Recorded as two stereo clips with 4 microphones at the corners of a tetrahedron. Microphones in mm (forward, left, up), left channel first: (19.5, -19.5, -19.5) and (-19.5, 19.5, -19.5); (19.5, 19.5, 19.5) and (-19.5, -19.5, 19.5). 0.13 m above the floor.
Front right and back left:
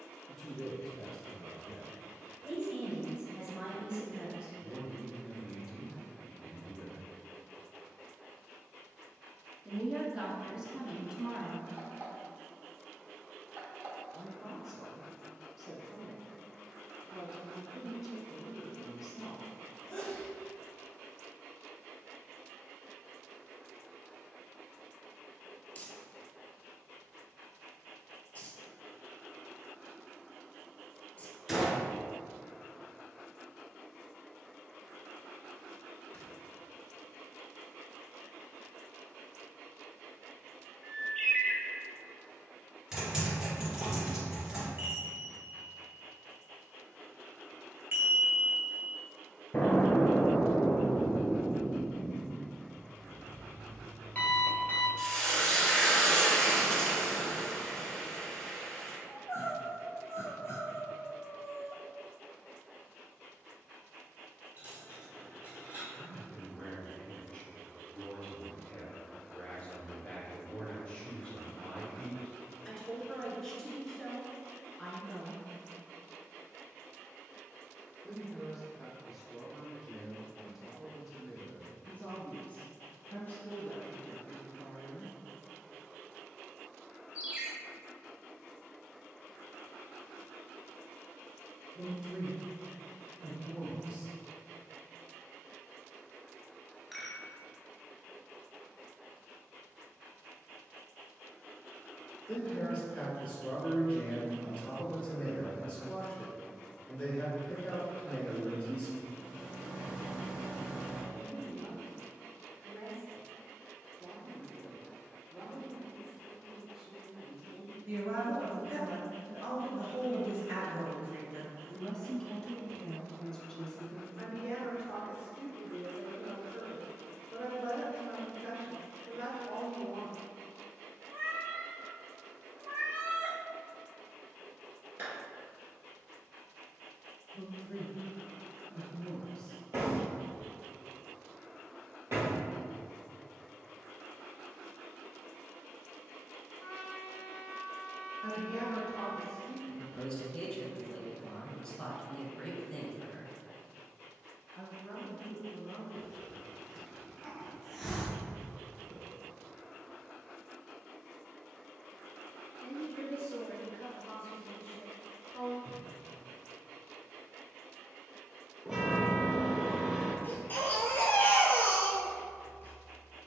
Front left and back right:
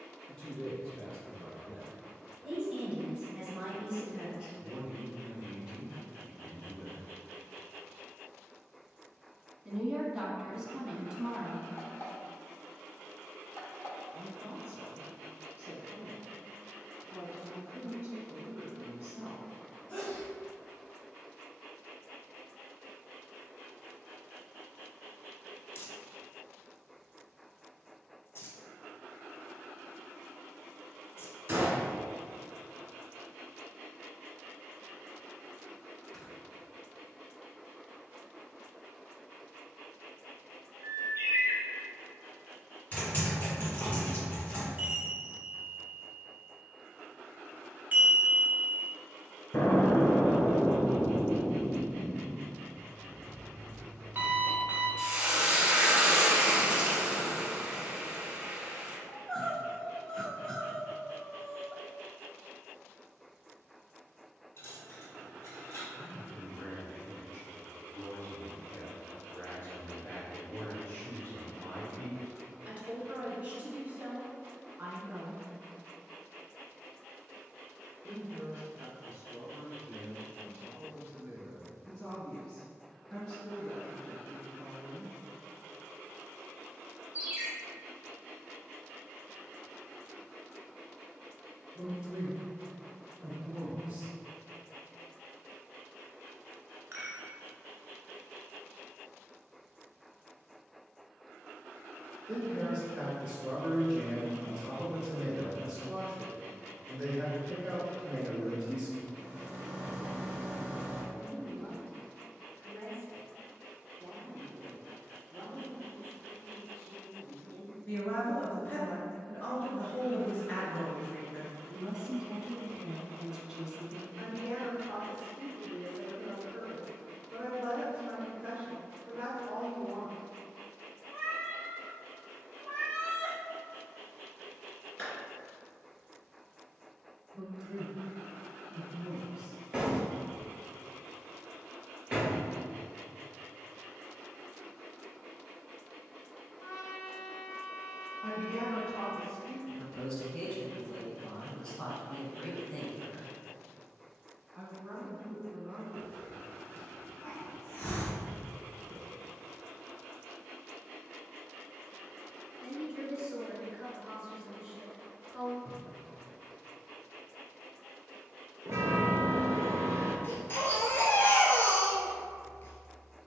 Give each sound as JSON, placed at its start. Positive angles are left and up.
{"t": 0.3, "sound": "a man speaking", "azimuth_deg": 35, "distance_m": 1.7}
{"t": 2.4, "sound": "a woman speaking", "azimuth_deg": 180, "distance_m": 1.7}
{"t": 4.6, "sound": "a man speaking", "azimuth_deg": -170, "distance_m": 1.4}
{"t": 9.7, "sound": "a woman speaking", "azimuth_deg": 180, "distance_m": 1.0}
{"t": 11.8, "sound": "an alarm clock", "azimuth_deg": 85, "distance_m": 1.7}
{"t": 14.1, "sound": "a woman speaking", "azimuth_deg": -150, "distance_m": 1.2}
{"t": 19.9, "sound": "a sneeze", "azimuth_deg": -5, "distance_m": 2.0}
{"t": 25.8, "sound": "crumpling", "azimuth_deg": 15, "distance_m": 0.6}
{"t": 31.5, "sound": "a gunshot", "azimuth_deg": -140, "distance_m": 1.0}
{"t": 36.1, "sound": "snoring", "azimuth_deg": -30, "distance_m": 1.2}
{"t": 40.8, "sound": "a bird", "azimuth_deg": -125, "distance_m": 0.9}
{"t": 42.9, "sound": "typing on a keyboard", "azimuth_deg": 70, "distance_m": 2.0}
{"t": 44.8, "sound": "a chime", "azimuth_deg": 170, "distance_m": 0.8}
{"t": 49.5, "sound": "an explosion", "azimuth_deg": 10, "distance_m": 0.6}
{"t": 52.6, "sound": "an alarm clock", "azimuth_deg": -95, "distance_m": 1.2}
{"t": 55.0, "sound": "frying", "azimuth_deg": -95, "distance_m": 1.0}
{"t": 59.1, "sound": "crying", "azimuth_deg": -30, "distance_m": 0.6}
{"t": 64.6, "sound": "a dropped coin", "azimuth_deg": 85, "distance_m": 1.7}
{"t": 65.9, "sound": "a man speaking", "azimuth_deg": 15, "distance_m": 2.0}
{"t": 72.7, "sound": "a woman speaking", "azimuth_deg": -120, "distance_m": 1.2}
{"t": 78.0, "sound": "a man speaking", "azimuth_deg": -145, "distance_m": 1.1}
{"t": 81.8, "sound": "a woman speaking", "azimuth_deg": -20, "distance_m": 1.9}
{"t": 87.2, "sound": "a ringtone", "azimuth_deg": 180, "distance_m": 1.2}
{"t": 91.8, "sound": "a man speaking", "azimuth_deg": 175, "distance_m": 1.4}
{"t": 96.9, "sound": "a rattle", "azimuth_deg": -135, "distance_m": 0.7}
{"t": 102.3, "sound": "a man speaking", "azimuth_deg": -65, "distance_m": 1.8}
{"t": 109.1, "sound": "a rattle", "azimuth_deg": -170, "distance_m": 1.7}
{"t": 111.1, "sound": "a woman speaking", "azimuth_deg": 60, "distance_m": 1.7}
{"t": 117.9, "sound": "a woman speaking", "azimuth_deg": 95, "distance_m": 1.7}
{"t": 121.6, "sound": "a woman speaking", "azimuth_deg": -90, "distance_m": 1.0}
{"t": 124.2, "sound": "a woman speaking", "azimuth_deg": 175, "distance_m": 1.4}
{"t": 131.1, "sound": "a cat meowing", "azimuth_deg": 115, "distance_m": 1.9}
{"t": 135.0, "sound": "a clap", "azimuth_deg": 105, "distance_m": 1.7}
{"t": 137.3, "sound": "a man speaking", "azimuth_deg": -85, "distance_m": 1.1}
{"t": 139.7, "sound": "a door slam", "azimuth_deg": 155, "distance_m": 2.0}
{"t": 146.6, "sound": "a trumpet", "azimuth_deg": 30, "distance_m": 1.3}
{"t": 148.2, "sound": "a woman speaking", "azimuth_deg": 5, "distance_m": 1.4}
{"t": 149.7, "sound": "a man speaking", "azimuth_deg": 0, "distance_m": 1.3}
{"t": 154.6, "sound": "a woman speaking", "azimuth_deg": -115, "distance_m": 1.4}
{"t": 155.9, "sound": "a hiss", "azimuth_deg": 45, "distance_m": 1.1}
{"t": 162.6, "sound": "a woman speaking", "azimuth_deg": -70, "distance_m": 1.7}
{"t": 165.7, "sound": "a cupboard door", "azimuth_deg": 155, "distance_m": 1.2}
{"t": 168.7, "sound": "a chime", "azimuth_deg": -150, "distance_m": 0.9}
{"t": 170.2, "sound": "a baby crying", "azimuth_deg": 5, "distance_m": 0.8}